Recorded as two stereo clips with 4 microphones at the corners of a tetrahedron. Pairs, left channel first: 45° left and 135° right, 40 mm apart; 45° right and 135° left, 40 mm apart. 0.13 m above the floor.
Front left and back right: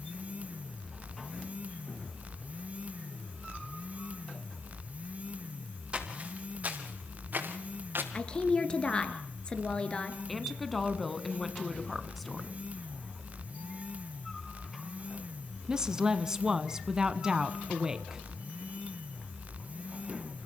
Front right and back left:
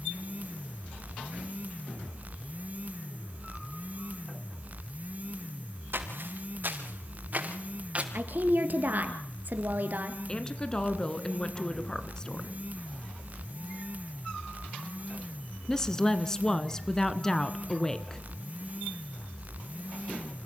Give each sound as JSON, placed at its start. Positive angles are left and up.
{"t": 5.9, "sound": "footsteps", "azimuth_deg": 160, "distance_m": 5.0}
{"t": 8.1, "sound": "a woman speaking", "azimuth_deg": 105, "distance_m": 2.5}
{"t": 10.3, "sound": "a woman speaking", "azimuth_deg": -45, "distance_m": 1.4}
{"t": 15.7, "sound": "a woman speaking", "azimuth_deg": -95, "distance_m": 1.1}